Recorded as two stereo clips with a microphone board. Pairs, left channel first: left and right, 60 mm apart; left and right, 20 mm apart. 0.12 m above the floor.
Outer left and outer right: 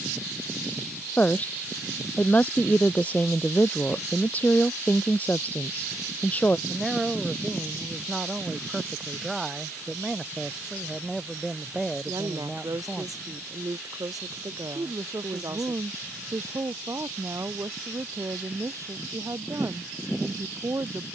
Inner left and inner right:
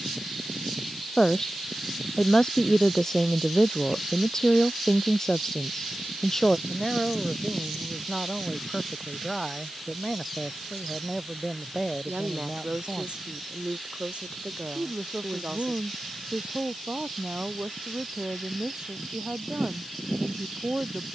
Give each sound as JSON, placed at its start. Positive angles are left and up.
{"t": 1.2, "sound": "a woman speaking", "side_deg": 25}
{"t": 6.7, "sound": "a man speaking", "side_deg": 0}
{"t": 12.1, "sound": "a woman speaking", "side_deg": -75}
{"t": 14.8, "sound": "a woman speaking", "side_deg": -55}